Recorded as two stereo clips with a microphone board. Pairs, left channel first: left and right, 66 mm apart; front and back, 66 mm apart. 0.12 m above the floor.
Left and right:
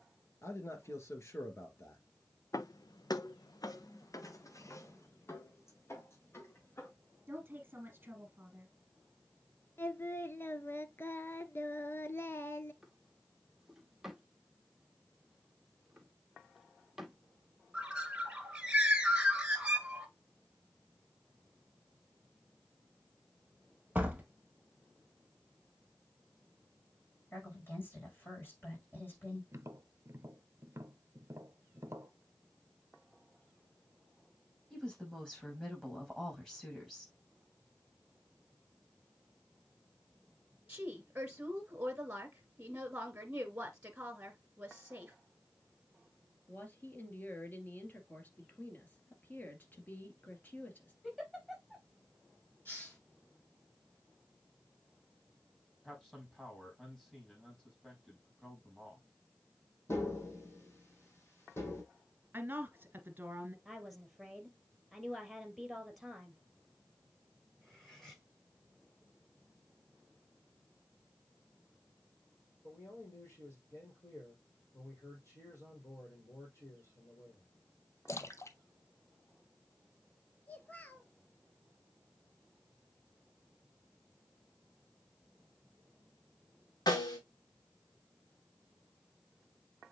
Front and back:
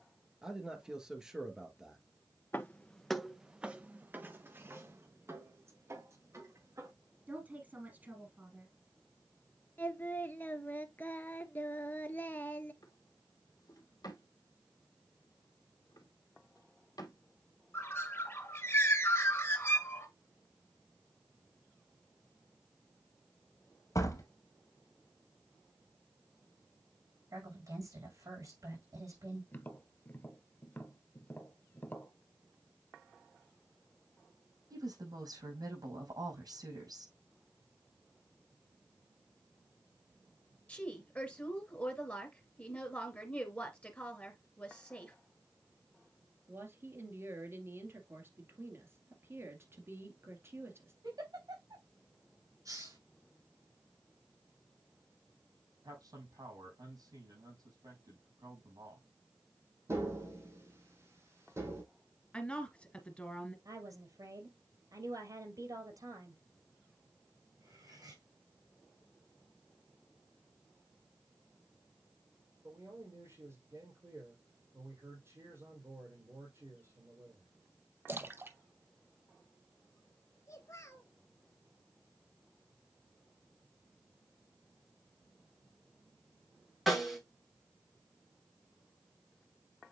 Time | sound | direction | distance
0.4 | a man speaking | 105° left | 1.9 m
2.5 | footsteps | 55° left | 0.7 m
7.3 | a woman speaking | 140° right | 1.6 m
9.8 | singing | 50° left | 0.7 m
12.8 | a drawer | 5° right | 1.6 m
17.7 | a bird | 25° right | 1.6 m
23.9 | a door slam | 25° right | 1.6 m
27.3 | a woman speaking | 145° left | 6 m
29.5 | tapping | 55° right | 0.9 m
34.7 | a woman speaking | 170° left | 5 m
40.7 | a woman speaking | 45° right | 1.3 m
46.5 | a woman speaking | 145° left | 2.0 m
51.0 | a giggle | 175° left | 4 m
52.6 | a hiss | 150° left | 5.5 m
55.8 | a man speaking | 175° left | 5 m
59.9 | tapping | 135° left | 3.5 m
62.3 | a woman speaking | 60° right | 1.4 m
63.6 | a woman speaking | straight behind | 2.5 m
67.6 | cutlery clinking | 170° left | 4 m
72.6 | a man speaking | 130° left | 4.5 m
78.1 | a splash | 130° left | 0.5 m
80.5 | a child speaking | 30° left | 1.1 m
86.9 | a snare drum | 90° left | 2.5 m